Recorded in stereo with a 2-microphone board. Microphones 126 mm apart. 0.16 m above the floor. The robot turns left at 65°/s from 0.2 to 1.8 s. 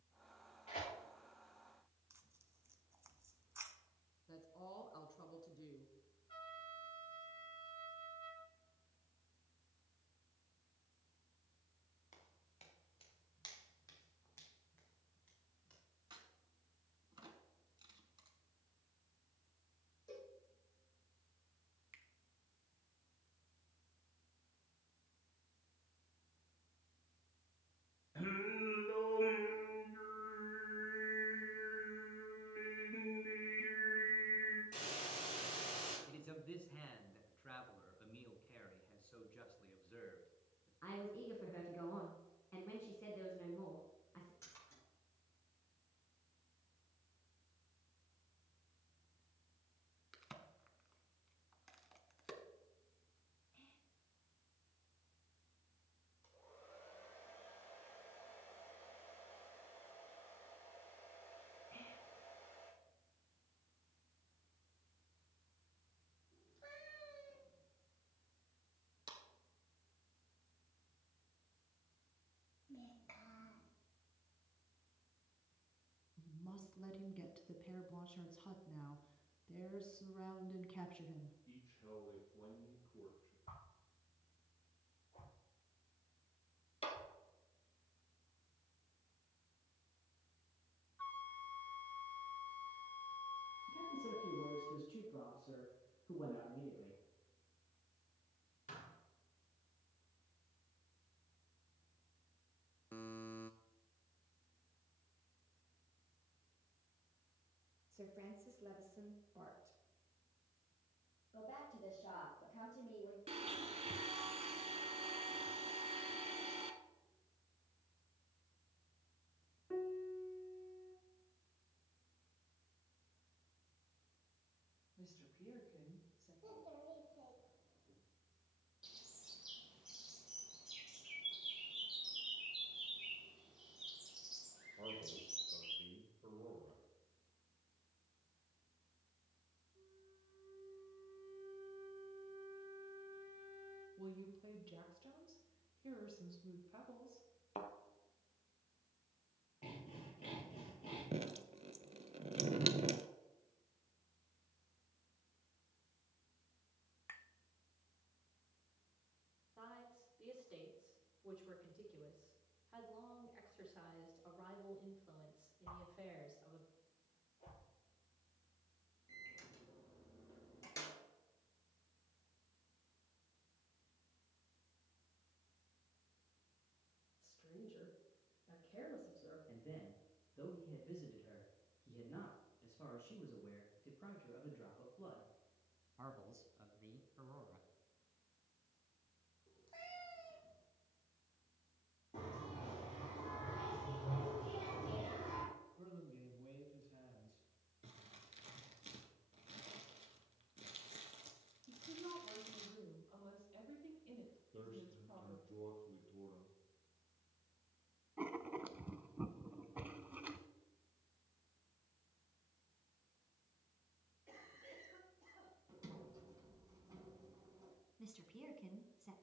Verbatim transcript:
That's all I'll trouble to do. It is of this hand that the traveller, Emile Carey, has so justly observed. I was eager for her to go on, and when she said there was no more, I said... You must let him get to the Père Blanchard's hut now. There, surround and capture him. Each held a flaming torch. The captain said a few words to his trooper officer, who went out immediately. Sir Francis Levison barked. Go back to the shop, but come to me when... Mister Peterkin said... Marvels of the Aurora. Will you play jackstones? Here are some smooth pebbles. Besides, the estates, which were contiguous, had long exercised a rival influence in the affairs of a... stranger. A careless observer. And then, though he had visited her, he had not, as far as she was aware, deprived her of a drop of blood. Marvels of the Aurora. Burlingame waved his hands. He could not work in a room unless everything in it was in its proper... adroitly toward him. Mister Peterkin sat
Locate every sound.
0.7 s tearing paper: 60° left (ahead or behind), 4.5 m; by 0.9 s 75° left (ahead or behind), 4.5 m
2.1 s tearing paper: 20° right (ahead or behind), 0.8 m
4.3 s a woman speaking: 35° left (ahead or behind), 1.6 m
6.3 s a trumpet: 40° left (ahead or behind), 2 m
12.1 s footsteps: 75° left (ahead or behind), 2.5 m; by 15.8 s 10° left (ahead or behind), 5.5 m
16.1 s a crack: 35° right (ahead or behind), 1.7 m
20.1 s a cowbell: 35° left (ahead or behind), 5 m
21.9 s a finger snap: 15° right (ahead or behind), 1.3 m
28.1 s singing: 25° left (ahead or behind), 2 m
34.7 s a hiss: 80° left, 4 m
36.1 s a man speaking: 10° left (ahead or behind), 1.6 m
40.8 s a woman speaking: 20° left (ahead or behind), 1.7 m
44.4 s a splash: 20° left (ahead or behind), 5 m
50.1 s a crack: centre (ahead or behind), 1.2 m
53.5 s whispering: 15° left (ahead or behind), 1.9 m
56.2 s a hair dryer: 15° left (ahead or behind), 2.0 m
61.7 s whispering: 20° left (ahead or behind), 1.5 m
66.3 s a cat meowing: 40° left (ahead or behind), 4.5 m
69.1 s a clap: 35° right (ahead or behind), 2.0 m
72.7 s a child speaking: 25° left (ahead or behind), 2 m
76.2 s a woman speaking: 10° left (ahead or behind), 1.3 m
81.5 s a man speaking: 30° left (ahead or behind), 2.5 m
83.5 s a whoosh: 65° left (ahead or behind), 2.5 m
86.8 s a clap: 50° left (ahead or behind), 1.8 m
91.0 s a flute: 15° left (ahead or behind), 0.6 m
93.7 s a man speaking: 45° left (ahead or behind), 2 m
98.7 s a thud: 85° left, 4 m
102.9 s a buzzer: 15° left (ahead or behind), 0.5 m
107.9 s a woman speaking: 20° right (ahead or behind), 3.5 m
111.3 s a woman speaking: 75° left (ahead or behind), 5 m
113.3 s a blender: 50° right (ahead or behind), 0.8 m
119.7 s a piano: 10° left (ahead or behind), 1.2 m
125.0 s a woman speaking: 30° left (ahead or behind), 5 m
126.4 s a child speaking: 50° right (ahead or behind), 5 m
128.8 s a bird: 5° right (ahead or behind), 2 m
134.8 s a man speaking: 60° right (ahead or behind), 3 m
139.8 s a flute: 55° right (ahead or behind), 2.5 m
144.0 s a woman speaking: 45° right (ahead or behind), 2.5 m
147.6 s a thud: 60° left (ahead or behind), 2 m
149.6 s sawing: 70° left (ahead or behind), 5 m
151.1 s dripping: 60° right (ahead or behind), 0.5 m
157.1 s tapping: 20° left (ahead or behind), 0.5 m
159.6 s a woman speaking: 10° right (ahead or behind), 5.5 m
165.7 s a whoosh: 70° left (ahead or behind), 3 m
169.1 s a microwave: 25° left (ahead or behind), 4 m
170.8 s a clap: 25° left (ahead or behind), 2 m
177.2 s a woman speaking: 60° left (ahead or behind), 4 m
179.5 s a man speaking: 20° left (ahead or behind), 3.5 m
186.0 s a man speaking: 20° right (ahead or behind), 1.0 m
189.5 s a cat meowing: 45° left (ahead or behind), 2.5 m
192.1 s a bell: 80° left, 5.5 m
195.8 s a man speaking: 65° right (ahead or behind), 3.5 m
197.8 s crumpling: 60° right (ahead or behind), 1.3 m
201.7 s a woman speaking: 50° right (ahead or behind), 4 m
204.5 s a man speaking: 55° right (ahead or behind), 1.9 m
208.2 s writing: 15° right (ahead or behind), 0.6 m
214.3 s a cough: 15° right (ahead or behind), 3.5 m
215.7 s a sliding door: 30° right (ahead or behind), 1.7 m
218.0 s a woman speaking: centre (ahead or behind), 1.7 m